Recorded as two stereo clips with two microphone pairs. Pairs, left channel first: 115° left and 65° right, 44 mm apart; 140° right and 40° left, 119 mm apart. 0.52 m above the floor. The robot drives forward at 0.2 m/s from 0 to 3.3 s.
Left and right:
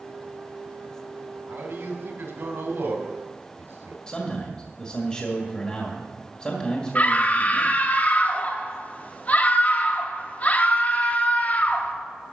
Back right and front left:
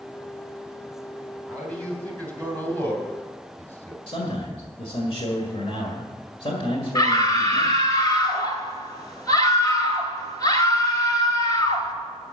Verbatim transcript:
How do you think it's going to look? Sometimes the sun showed for an hour. Sometimes for a few minutes.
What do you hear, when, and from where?
1.5 s a man speaking: 60° right, 3 m; by 4.0 s 65° right, 2.5 m
4.1 s a man speaking: 170° right, 1.9 m
7.0 s a scream: 165° left, 2 m